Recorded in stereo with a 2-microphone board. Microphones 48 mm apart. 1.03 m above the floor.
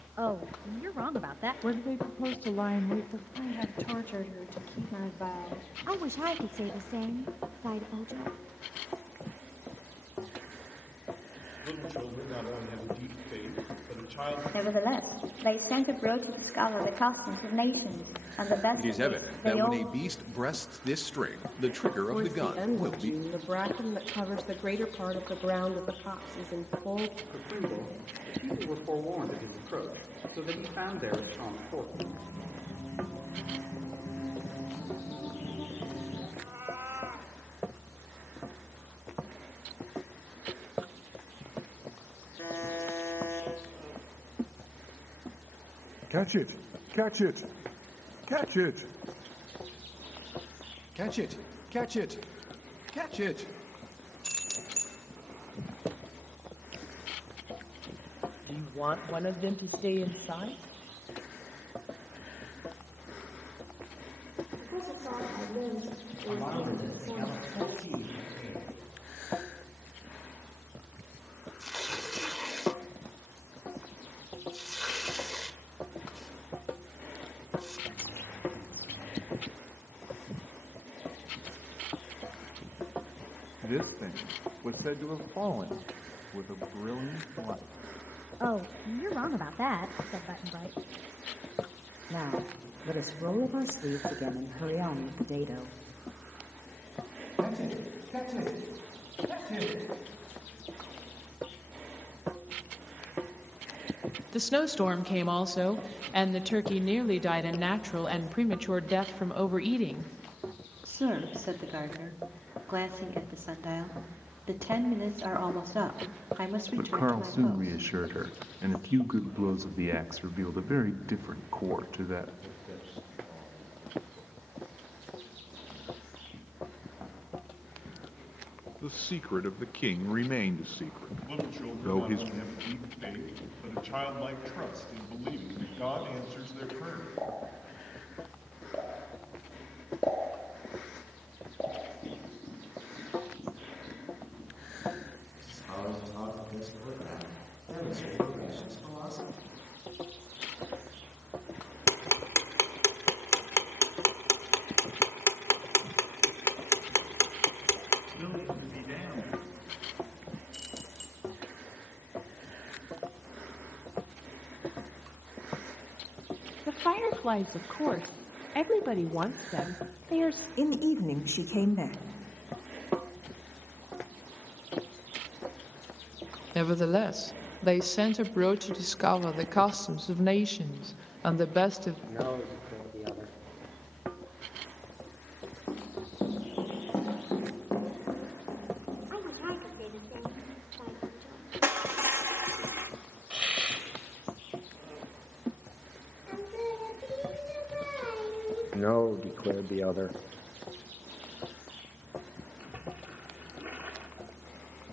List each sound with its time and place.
0.2 s a woman speaking: 50° right (ahead or behind), 0.8 m
1.6 s a woman speaking: 40° left (ahead or behind), 1.0 m
3.4 s a woman speaking: 45° left (ahead or behind), 1.5 m
5.9 s a woman speaking: 60° right (ahead or behind), 0.9 m
11.6 s a man speaking: 20° left (ahead or behind), 5 m
14.5 s a woman speaking: 45° left (ahead or behind), 1.7 m
18.8 s a man speaking: 10° left (ahead or behind), 0.9 m
22.1 s a woman speaking: 10° left (ahead or behind), 1.3 m
27.2 s a man speaking: 45° right (ahead or behind), 3.5 m
31.9 s a guitar: 80° left, 4.5 m
36.4 s a cat meowing: 70° right (ahead or behind), 1.6 m
42.4 s a buzzer: 65° left (ahead or behind), 10 m
46.1 s a man speaking: 65° right (ahead or behind), 0.7 m
51.0 s a man speaking: 10° right (ahead or behind), 1.2 m
54.2 s keys jangling: 15° left (ahead or behind), 2.5 m
58.5 s a woman speaking: 35° left (ahead or behind), 1.2 m
64.5 s a woman speaking: 75° right (ahead or behind), 3.5 m
66.3 s a man speaking: 60° left (ahead or behind), 6.5 m
71.6 s tearing paper: 10° right (ahead or behind), 1.2 m
77.9 s a bird: 55° left (ahead or behind), 1.7 m
83.6 s a man speaking: 35° right (ahead or behind), 1.1 m
88.4 s a woman speaking: 45° right (ahead or behind), 0.6 m
92.1 s a woman speaking: 65° right (ahead or behind), 1.7 m
97.4 s a man speaking: 10° left (ahead or behind), 5.5 m
104.3 s a woman speaking: 10° right (ahead or behind), 1.2 m
110.8 s a woman speaking: 60° right (ahead or behind), 1.7 m
116.8 s a man speaking: 75° right (ahead or behind), 1.0 m
122.4 s footsteps: centre (ahead or behind), 6 m; by 128.7 s 35° right (ahead or behind), 5.5 m
128.8 s a man speaking: 35° left (ahead or behind), 0.6 m
131.3 s a man speaking: 15° left (ahead or behind), 5.5 m
137.2 s a pop: 30° left (ahead or behind), 3 m
142.0 s tapping: 85° left, 7.5 m
145.4 s a man speaking: 10° right (ahead or behind), 9.5 m
151.9 s ticking: 70° left (ahead or behind), 1.3 m
158.2 s a man speaking: 40° right (ahead or behind), 8 m
160.5 s keys jangling: 10° left (ahead or behind), 5 m
166.7 s a woman speaking: 25° left (ahead or behind), 0.8 m
170.6 s a woman speaking: 70° left (ahead or behind), 1.2 m
176.6 s a woman speaking: 10° left (ahead or behind), 0.9 m
182.1 s a man speaking: 30° right (ahead or behind), 2 m
185.7 s running footsteps: 70° left (ahead or behind), 4.5 m; by 189.0 s 75° left (ahead or behind), 7.5 m
189.1 s a woman speaking: 40° right (ahead or behind), 3 m
191.6 s crushing: 60° right (ahead or behind), 1.6 m
193.3 s a hiss: 20° right (ahead or behind), 3 m
196.3 s singing: 5° left (ahead or behind), 3.5 m
198.7 s a man speaking: 35° left (ahead or behind), 0.8 m
202.6 s a splash: 35° right (ahead or behind), 2.5 m